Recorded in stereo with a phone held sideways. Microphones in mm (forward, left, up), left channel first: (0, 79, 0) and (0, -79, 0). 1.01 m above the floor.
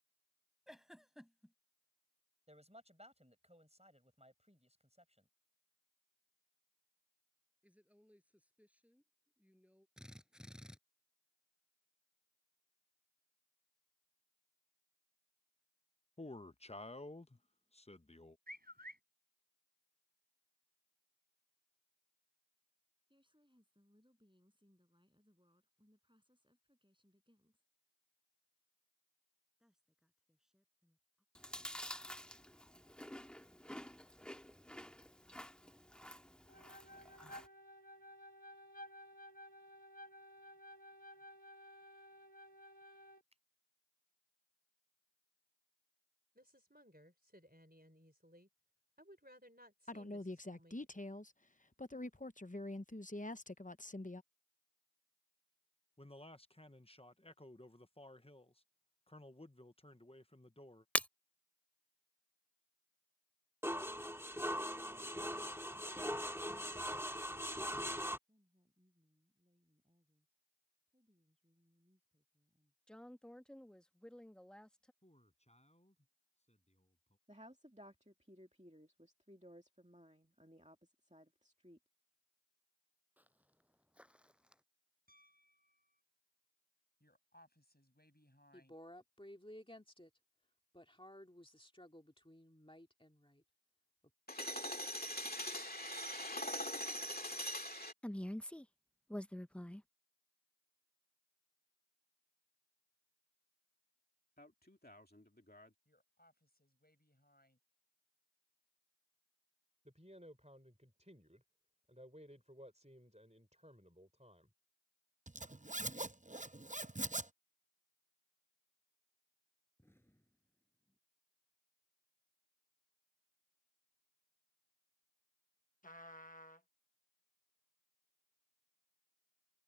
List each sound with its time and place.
0.7 s a giggle: centre (ahead or behind)
2.5 s a man speaking: 45° right (ahead or behind)
7.6 s a woman speaking: 10° right (ahead or behind)
10.0 s a drill: 5° right (ahead or behind)
16.2 s a man speaking: 40° left (ahead or behind)
18.5 s a bird: 75° right (ahead or behind)
23.1 s a woman speaking: 30° right (ahead or behind)
29.6 s a woman speaking: 5° right (ahead or behind)
31.4 s chewing: 5° left (ahead or behind)
36.5 s a flute: 65° left (ahead or behind)
43.3 s a finger snap: 40° right (ahead or behind)
46.4 s a woman speaking: 80° right
49.9 s a woman speaking: 55° left (ahead or behind)
56.0 s a man speaking: 35° left (ahead or behind)
61.0 s breaking glass: 10° left (ahead or behind)
63.6 s dishes clattering: 15° right (ahead or behind)
68.3 s a woman speaking: 40° right (ahead or behind)
72.9 s a woman speaking: 5° left (ahead or behind)
75.0 s a man speaking: 45° left (ahead or behind)
77.3 s a woman speaking: 45° right (ahead or behind)
83.2 s footsteps: 10° right (ahead or behind); by 84.6 s 5° right (ahead or behind)
85.1 s a piano: 60° right (ahead or behind)
87.0 s a woman speaking: 85° left
88.5 s a woman speaking: 35° left (ahead or behind)
94.3 s hammering: 75° left (ahead or behind)
98.0 s a woman speaking: 5° left (ahead or behind)
104.4 s a man speaking: 75° left (ahead or behind)
105.8 s a woman speaking: 85° left
109.8 s a man speaking: 45° right (ahead or behind)
115.3 s a zipper: 50° right (ahead or behind)
119.8 s an explosion: 15° left (ahead or behind)
125.8 s a trumpet: 60° left (ahead or behind)